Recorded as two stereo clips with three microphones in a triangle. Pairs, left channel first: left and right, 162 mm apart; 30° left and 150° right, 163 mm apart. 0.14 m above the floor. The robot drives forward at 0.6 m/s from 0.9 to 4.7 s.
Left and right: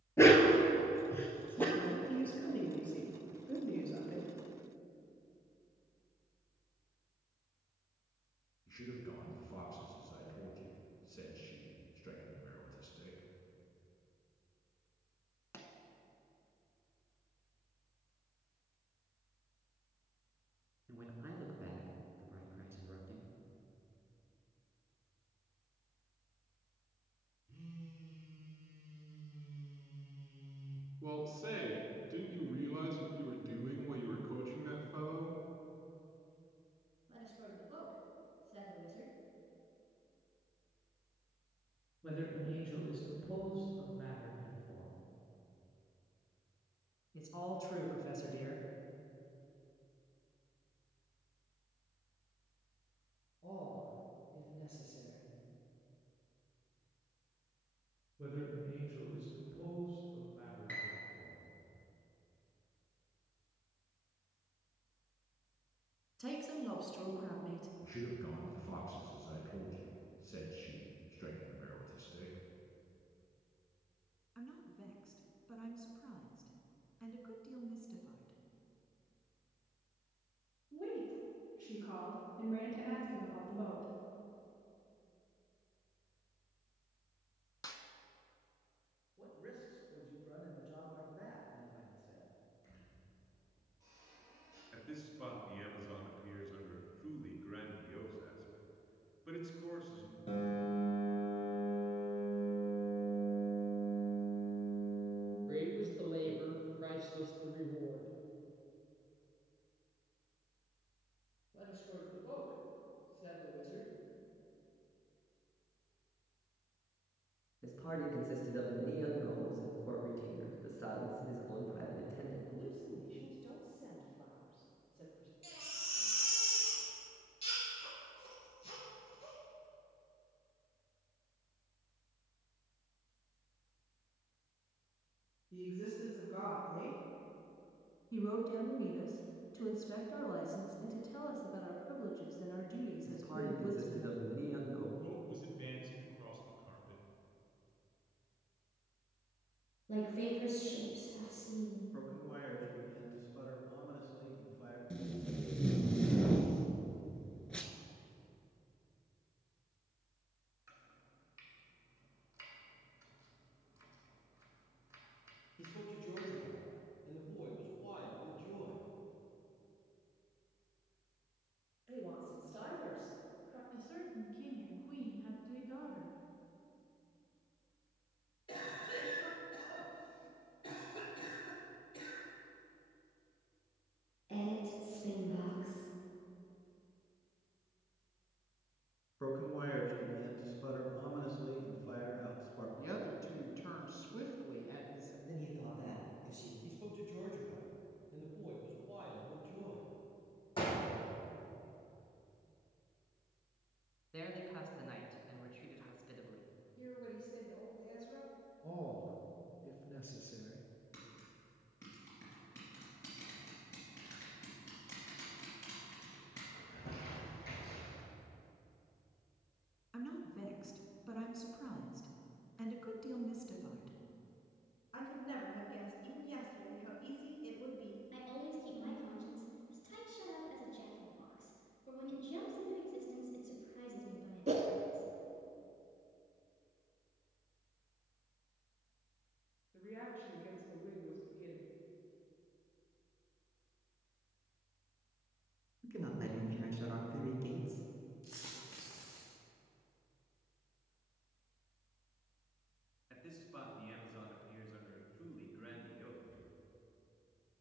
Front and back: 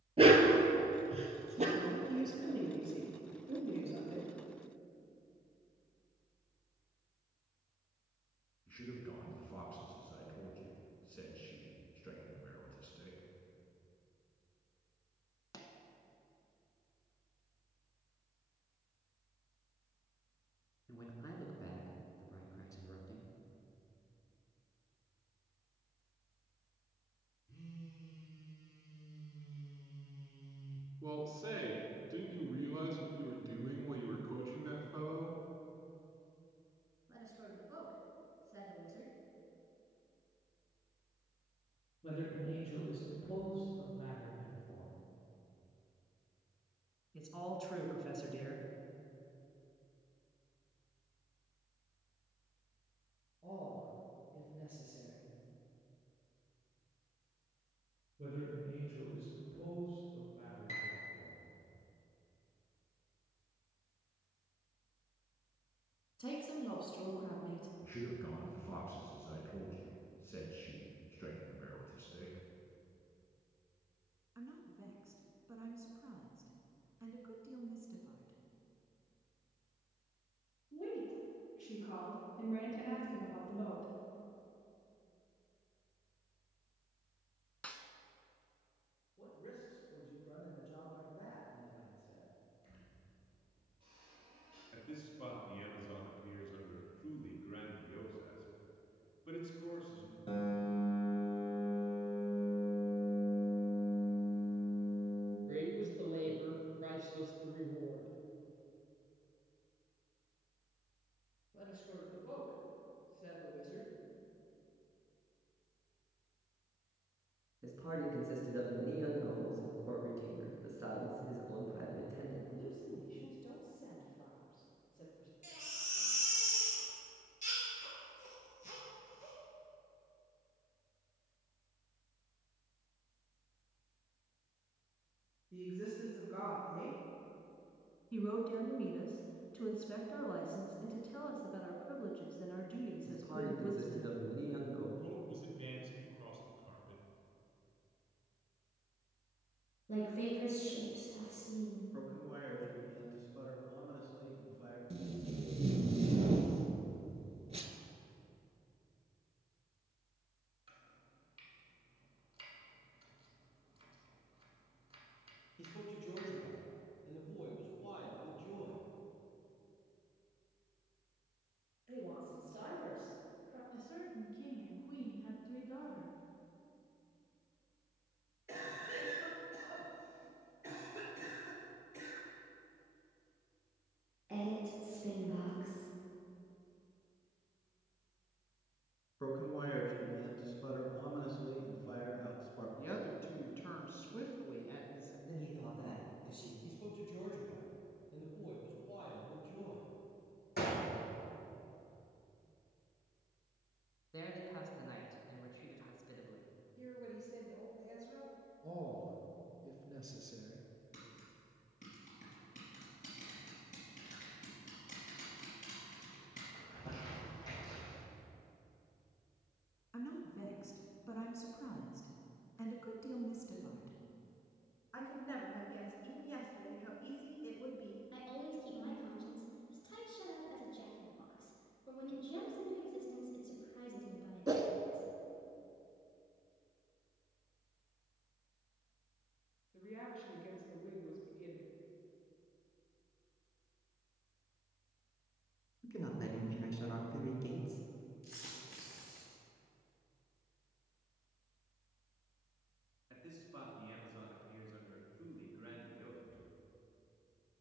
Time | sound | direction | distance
0.2 | a dog barking | 165° left | 0.8 m
1.8 | a woman speaking | 160° left | 1.4 m
8.7 | a man speaking | 95° left | 1.7 m
15.5 | a pop | 40° left | 0.8 m
20.9 | a man speaking | 25° right | 1.3 m
27.5 | a phone buzzing | 25° right | 1.5 m
31.0 | a man speaking | 120° right | 1.1 m
37.1 | a woman speaking | 95° right | 1.8 m
42.0 | a man speaking | 10° left | 2.0 m
47.1 | a man speaking | 115° left | 1.2 m
53.4 | a man speaking | 135° left | 3 m
58.2 | a man speaking | 170° right | 2 m
60.7 | a piano | 15° left | 1.8 m
66.2 | a woman speaking | straight ahead | 1.4 m
67.8 | a man speaking | 70° left | 1.0 m
74.3 | a woman speaking | 170° left | 1.1 m
80.7 | a woman speaking | 30° left | 2.5 m
87.6 | a snare drum | 95° left | 0.5 m
89.2 | a man speaking | 5° right | 2.5 m
92.6 | a squeak | 160° left | 2.5 m
94.7 | a man speaking | straight ahead | 1.7 m
100.3 | a piano | 65° left | 1.0 m
105.5 | a woman speaking | 150° right | 1.7 m
111.5 | a woman speaking | 45° left | 2.5 m
117.6 | a man speaking | 150° left | 2 m
122.5 | a woman speaking | 10° left | 2.5 m
125.4 | a baby crying | 50° left | 1.8 m
135.5 | a woman speaking | 130° left | 1.8 m
138.1 | a woman speaking | 100° left | 1.0 m
143.1 | a man speaking | 140° right | 1.2 m
145.0 | a man speaking | 130° right | 1.3 m
149.9 | a woman speaking | 60° left | 2 m
151.9 | a man speaking | 155° left | 1.8 m
154.9 | tape being pulled | 175° left | 0.6 m
160.7 | chopping | 145° right | 1.5 m
165.6 | a man speaking | 70° left | 2.5 m
171.9 | a woman speaking | 165° right | 2.5 m
173.7 | a woman speaking | 25° left | 1.4 m
178.5 | a cough | 140° left | 2.5 m
184.3 | a woman speaking | 130° left | 2 m
189.2 | a man speaking | 50° left | 1.4 m
192.8 | a woman speaking | 75° left | 1.1 m
195.3 | a man speaking | 75° left | 2 m
196.6 | a man speaking | 20° right | 2.5 m
200.6 | a gunshot | 35° left | 1.7 m
204.1 | a man speaking | 15° left | 1.1 m
206.8 | a woman speaking | 145° left | 2.5 m
208.6 | a man speaking | 160° left | 1.3 m
210.9 | tapping | 20° left | 2.5 m
216.5 | crumpling | 95° left | 3 m
219.9 | a woman speaking | 5° left | 1.1 m
224.9 | a woman speaking | 90° left | 1.5 m
228.1 | a woman speaking | 80° left | 1.9 m
234.5 | a whoosh | 95° right | 0.7 m
239.7 | a woman speaking | 15° left | 2 m
245.8 | a man speaking | 25° right | 1.3 m
248.2 | a dropped coin | 25° left | 2.5 m
253.1 | a man speaking | 175° left | 1.7 m
256.3 | a squeak | 55° left | 2.5 m